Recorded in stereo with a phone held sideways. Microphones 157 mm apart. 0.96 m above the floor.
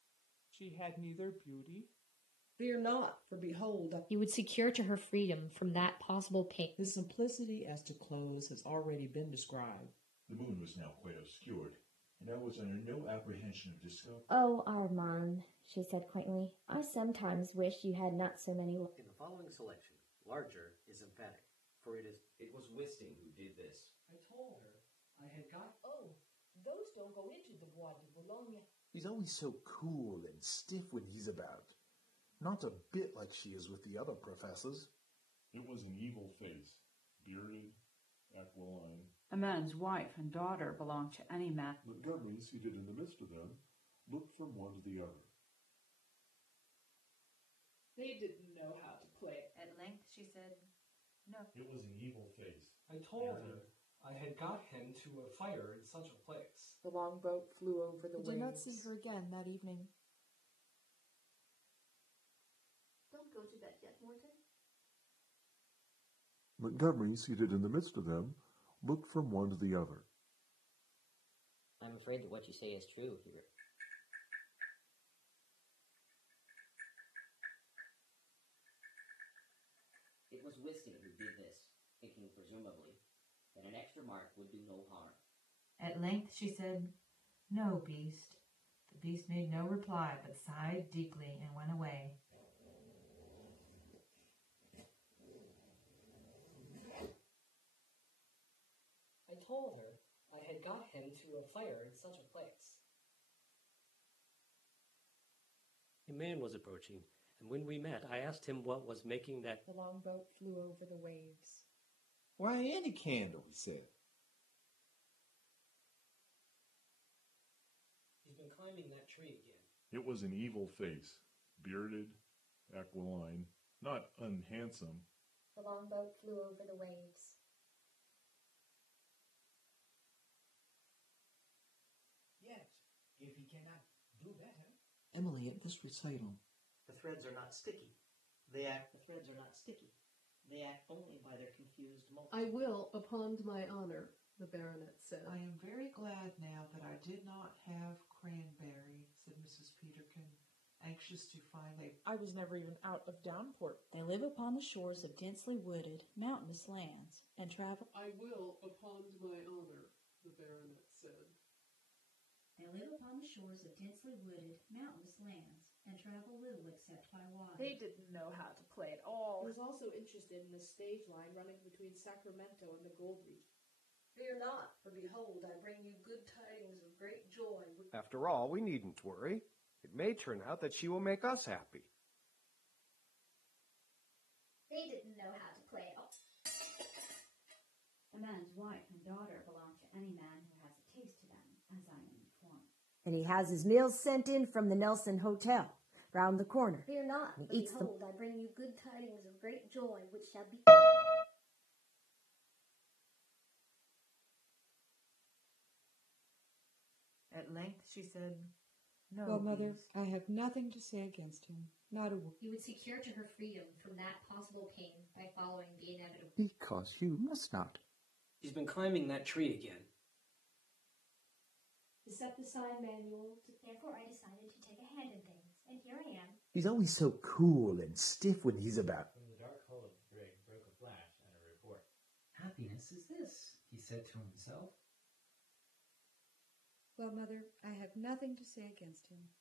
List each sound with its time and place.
0.5 s a woman speaking: 40° left (ahead or behind), 1.2 m
2.6 s a woman speaking: 65° right (ahead or behind), 1.6 m
4.1 s a woman speaking: 50° left (ahead or behind), 0.9 m
6.8 s a woman speaking: 70° left (ahead or behind), 1.1 m
10.3 s a man speaking: 50° right (ahead or behind), 6.5 m
14.3 s a woman speaking: 40° right (ahead or behind), 0.7 m
19.0 s a man speaking: 15° right (ahead or behind), 2 m
22.4 s a man speaking: 75° right (ahead or behind), 4 m
24.1 s a man speaking: 90° right, 7 m
25.8 s a woman speaking: 60° left (ahead or behind), 3.5 m
28.9 s a man speaking: 25° left (ahead or behind), 1.0 m
35.5 s a man speaking: 50° left (ahead or behind), 1.9 m
39.3 s a woman speaking: 10° left (ahead or behind), 1.6 m
41.8 s a man speaking: 65° right (ahead or behind), 2 m
48.0 s a woman speaking: 60° left (ahead or behind), 2.5 m
49.5 s a woman speaking: 5° left (ahead or behind), 2.5 m
51.5 s a man speaking: 65° right (ahead or behind), 4 m
52.9 s a man speaking: 50° right (ahead or behind), 5 m
56.8 s a woman speaking: 20° right (ahead or behind), 2 m
58.2 s a woman speaking: 35° left (ahead or behind), 0.9 m
63.1 s a woman speaking: 15° right (ahead or behind), 3.5 m
66.6 s a man speaking: 25° right (ahead or behind), 0.6 m
71.8 s a man speaking: 40° left (ahead or behind), 1.1 m
73.6 s tapping: 70° right (ahead or behind), 7 m
80.3 s a man speaking: 50° right (ahead or behind), 2 m
85.8 s a woman speaking: 15° right (ahead or behind), 5 m
92.3 s a zipper: 75° right (ahead or behind), 6.5 m
99.3 s a man speaking: 50° left (ahead or behind), 3 m
106.1 s a man speaking: centre (ahead or behind), 0.9 m
109.7 s a woman speaking: 65° right (ahead or behind), 1.2 m
112.4 s a man speaking: 45° left (ahead or behind), 1.1 m
118.2 s a man speaking: 50° right (ahead or behind), 3 m
119.9 s a man speaking: 5° right (ahead or behind), 0.8 m
125.6 s a woman speaking: 30° right (ahead or behind), 3.5 m
132.4 s a man speaking: 45° right (ahead or behind), 6 m
135.1 s a man speaking: 40° left (ahead or behind), 1.0 m
136.9 s a man speaking: 20° right (ahead or behind), 3 m
138.9 s a man speaking: 45° right (ahead or behind), 2.0 m
142.3 s a woman speaking: 15° left (ahead or behind), 1.6 m
145.3 s a woman speaking: 30° right (ahead or behind), 6 m
152.1 s a woman speaking: 35° right (ahead or behind), 0.9 m
153.9 s a woman speaking: 40° left (ahead or behind), 1.2 m
157.9 s a woman speaking: 55° right (ahead or behind), 6.5 m
162.6 s a woman speaking: 85° right, 8 m
167.6 s a woman speaking: 15° right (ahead or behind), 1.5 m
169.4 s a woman speaking: 80° left, 1.9 m
174.2 s a woman speaking: 85° right, 8.5 m
177.9 s a man speaking: 10° left (ahead or behind), 0.7 m
184.7 s a woman speaking: 85° right, 7 m
186.1 s cutlery clinking: 70° right (ahead or behind), 1.0 m
188.1 s a woman speaking: 55° right (ahead or behind), 5.5 m
193.1 s a woman speaking: 20° right (ahead or behind), 0.5 m
196.9 s a woman speaking: 15° right (ahead or behind), 2 m
200.7 s a piano: 20° left (ahead or behind), 0.6 m
207.3 s a woman speaking: 15° right (ahead or behind), 1.6 m
209.3 s a woman speaking: 45° right (ahead or behind), 0.9 m
212.4 s a woman speaking: 80° right, 7.5 m
216.4 s a man speaking: 25° right (ahead or behind), 0.5 m
218.4 s a man speaking: centre (ahead or behind), 2 m
222.1 s a woman speaking: 80° right, 2.5 m
223.6 s a woman speaking: 20° right (ahead or behind), 6.5 m
226.6 s a man speaking: 20° right (ahead or behind), 0.6 m
229.1 s a man speaking: 80° right, 7 m
232.3 s a man speaking: 80° right, 7.5 m
237.0 s a woman speaking: 70° right (ahead or behind), 1.2 m